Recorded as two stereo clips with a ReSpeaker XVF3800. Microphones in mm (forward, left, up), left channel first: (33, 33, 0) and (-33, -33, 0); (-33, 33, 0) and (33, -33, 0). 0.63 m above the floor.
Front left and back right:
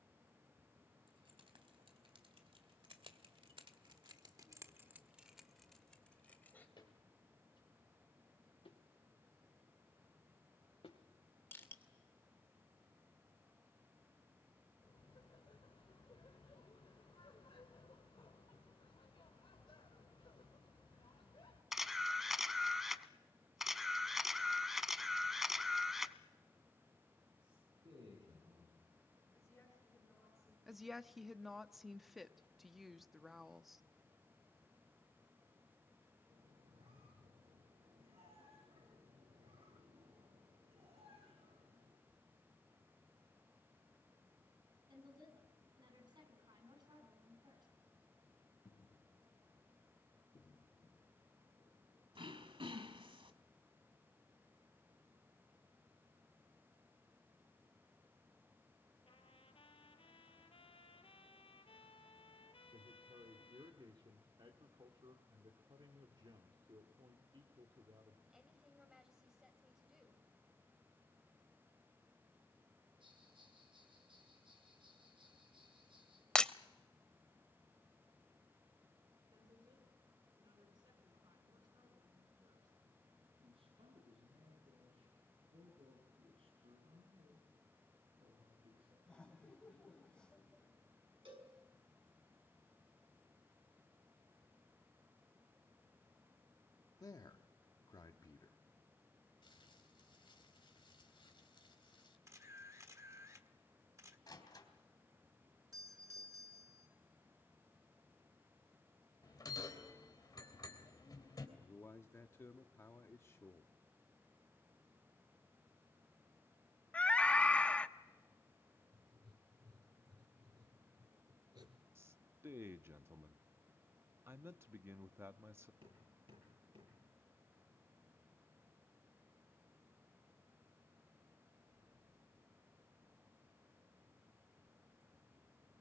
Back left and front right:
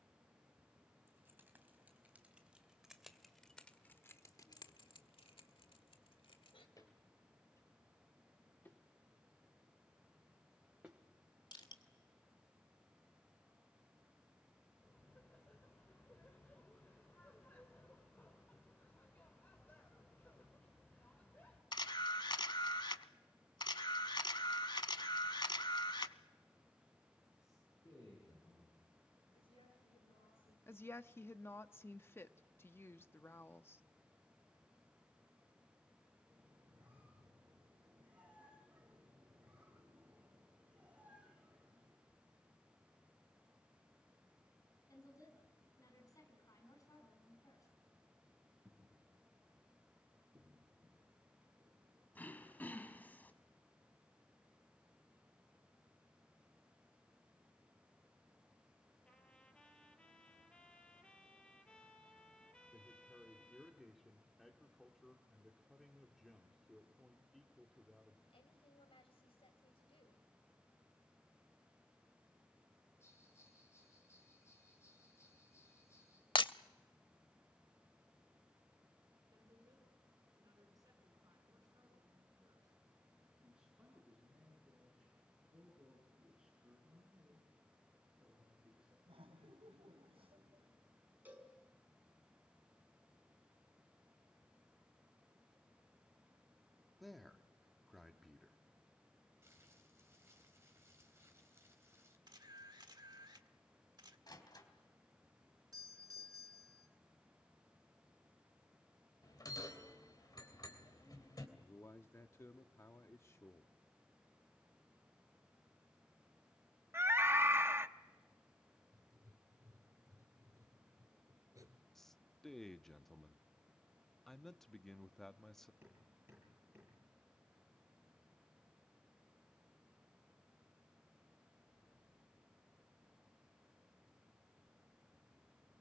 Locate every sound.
1.1 s keys jangling: 110° right, 4 m; by 6.7 s 115° left, 2.5 m
6.8 s footsteps: 85° left, 5.5 m; by 11.0 s 25° left, 4 m
11.5 s crushing: 105° left, 2.5 m
14.8 s laughter: 70° left, 2.5 m
21.7 s a camera shutter: 140° left, 0.7 m
27.4 s a man speaking: 170° right, 8.5 m
29.3 s a woman speaking: 125° left, 9.5 m
30.7 s a woman speaking: 140° left, 0.7 m
36.3 s a squeak: 120° right, 9 m
42.1 s a whoosh: 95° left, 4 m
44.9 s a woman speaking: 175° right, 7.5 m
48.6 s footsteps: 45° left, 3.5 m; by 52.0 s straight ahead, 3.5 m
52.1 s throat clearing: 155° right, 1.5 m
59.0 s a trumpet: 55° left, 2.5 m
62.7 s a man speaking: 135° right, 1.8 m
68.3 s a woman speaking: 140° left, 3.5 m
73.0 s a bell: 165° right, 6.5 m
76.3 s breaking glass: 125° left, 0.5 m
79.3 s a woman speaking: 95° right, 7.5 m
83.4 s a man speaking: 125° right, 8 m
89.1 s laughter: 35° right, 3.5 m
91.2 s a cowbell: 120° right, 6 m
97.0 s a man speaking: 45° left, 1.2 m
99.4 s crumpling: 15° left, 3 m
102.3 s a camera shutter: 80° right, 1.3 m
104.3 s a door slam: 90° left, 3.5 m
105.7 s a doorbell: 90° right, 2.5 m
109.2 s a bell: 90° left, 3 m
111.6 s a man speaking: 90° left, 0.9 m
116.9 s a scream: 15° right, 1.0 m
118.9 s writing: 100° right, 1.8 m
122.0 s a man speaking: 145° right, 0.6 m
125.8 s hammering: 115° right, 9.5 m
131.7 s a sliding door: 175° right, 8.5 m